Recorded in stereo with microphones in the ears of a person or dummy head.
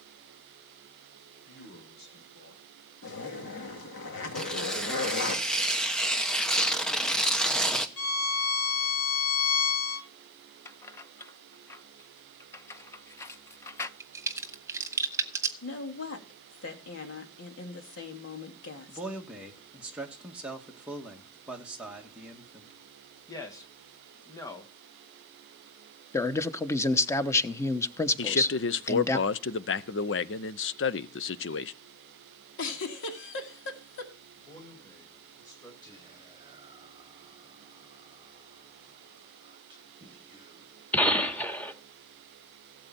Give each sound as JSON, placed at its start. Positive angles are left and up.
{"t": 1.5, "sound": "a man speaking", "side_deg": 65, "distance_m": 4.5}
{"t": 3.0, "sound": "a zipper", "side_deg": 75, "distance_m": 2.5}
{"t": 4.3, "sound": "tearing paper", "side_deg": 0, "distance_m": 0.9}
{"t": 8.0, "sound": "a violin", "side_deg": 75, "distance_m": 1.1}
{"t": 10.7, "sound": "keys jangling", "side_deg": 15, "distance_m": 0.7}
{"t": 14.0, "sound": "a crack", "side_deg": -20, "distance_m": 0.9}
{"t": 15.6, "sound": "a woman speaking", "side_deg": 65, "distance_m": 2.5}
{"t": 18.9, "sound": "a man speaking", "side_deg": -5, "distance_m": 2.0}
{"t": 23.3, "sound": "a man speaking", "side_deg": 15, "distance_m": 1.9}
{"t": 26.1, "sound": "a man speaking", "side_deg": 15, "distance_m": 0.9}
{"t": 28.2, "sound": "a man speaking", "side_deg": 50, "distance_m": 0.6}
{"t": 32.6, "sound": "a giggle", "side_deg": 70, "distance_m": 1.9}
{"t": 34.4, "sound": "a man speaking", "side_deg": 15, "distance_m": 5.5}
{"t": 35.8, "sound": "whispering", "side_deg": -25, "distance_m": 6.5}
{"t": 40.9, "sound": "a gunshot", "side_deg": 10, "distance_m": 1.5}